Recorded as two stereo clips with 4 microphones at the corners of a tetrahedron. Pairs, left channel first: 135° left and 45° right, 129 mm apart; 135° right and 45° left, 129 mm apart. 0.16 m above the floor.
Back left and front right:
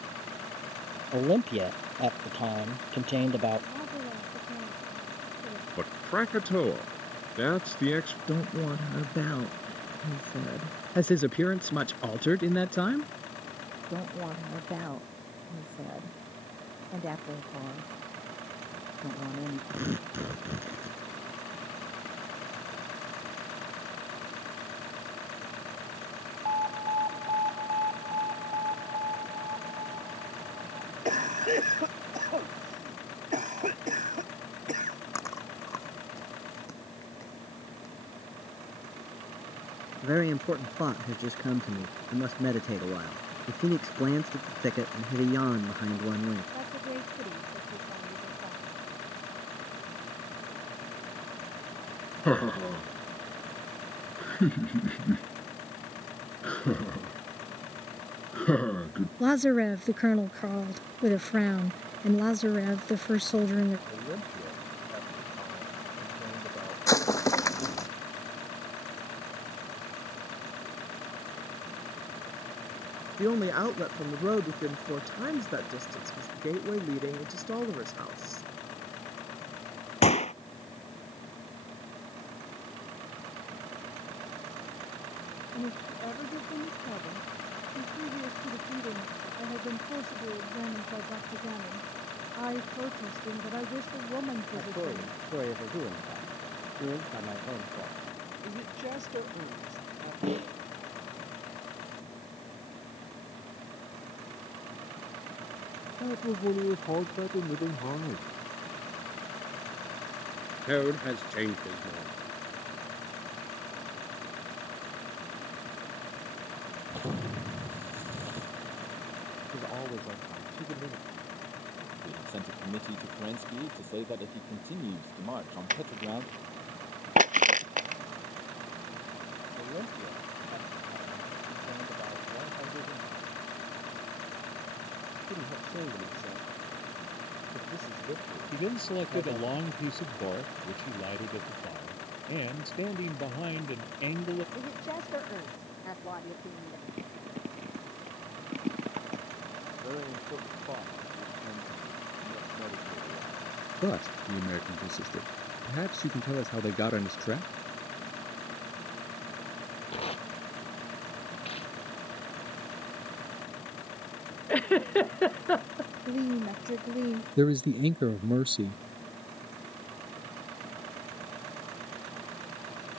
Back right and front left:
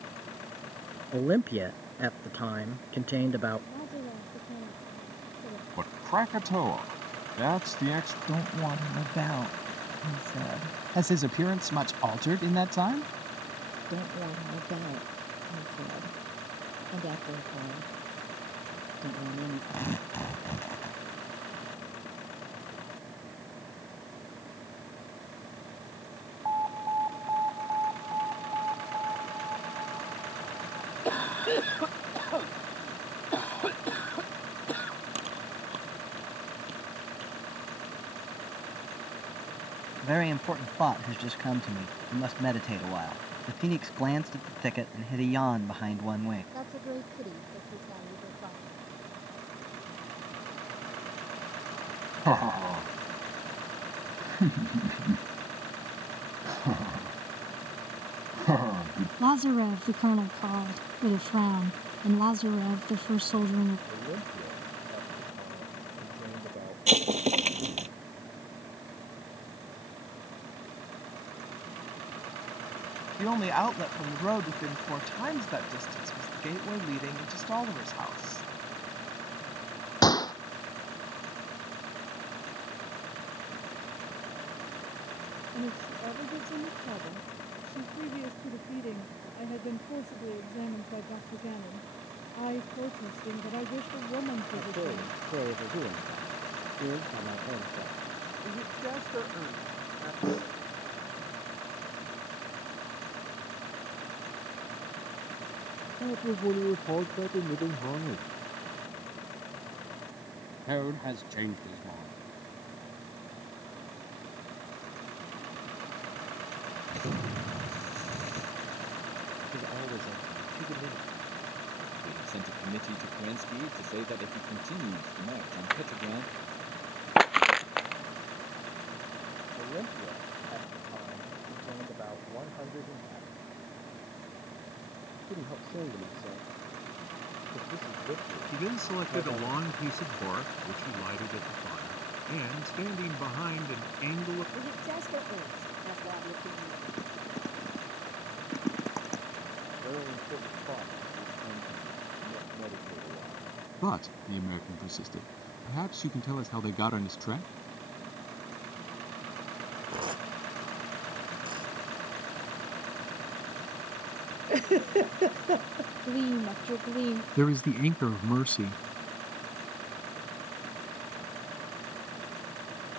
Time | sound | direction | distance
1.1 | a man speaking | 25° right | ?
3.7 | a woman speaking | 110° right | ?
5.8 | a man speaking | 65° left | ?
8.3 | a woman speaking | 175° right | ?
10.9 | a man speaking | 65° left | ?
13.9 | a woman speaking | 35° left | ?
19.7 | tearing paper | 90° right | ?
26.4 | an alarm | 20° right | ?
31.1 | a cough | 60° right | ?
35.1 | chewing | 70° left | ?
40.0 | a man speaking | 35° right | ?
46.5 | a woman speaking | 15° right | ?
52.2 | laughter | 65° left | ?
59.2 | a woman speaking | 45° left | ?
63.9 | a man speaking | 35° left | ?
66.9 | an explosion | 70° left | ?
73.2 | a woman speaking | 55° right | ?
80.0 | a gunshot | 165° left | ?
85.5 | a woman speaking | 85° left | ?
88.0 | a woman speaking | 110° right | ?
94.5 | a man speaking | 25° left | ?
98.4 | a woman speaking | 20° right | ?
100.2 | a snare drum | 80° right | ?
106.0 | a man speaking | 175° left | ?
110.7 | a man speaking | 35° left | ?
116.9 | an explosion | 30° left | ?
119.5 | a man speaking | 60° left | ?
122.0 | a man speaking | 25° left | ?
125.7 | crushing | 45° right | ?
129.6 | a man speaking | 30° right | ?
135.2 | a man speaking | 15° right | ?
138.5 | a man speaking | 165° left | ?
144.6 | a woman speaking | 70° left | ?
146.9 | chewing | 70° right | ?
149.8 | a man speaking | straight ahead | ?
153.8 | a man speaking | 175° right | ?
159.9 | tearing paper | 95° left | ?
164.5 | a giggle | 55° left | ?
166.1 | a woman speaking | 55° right | ?
167.4 | a man speaking | 60° right | ?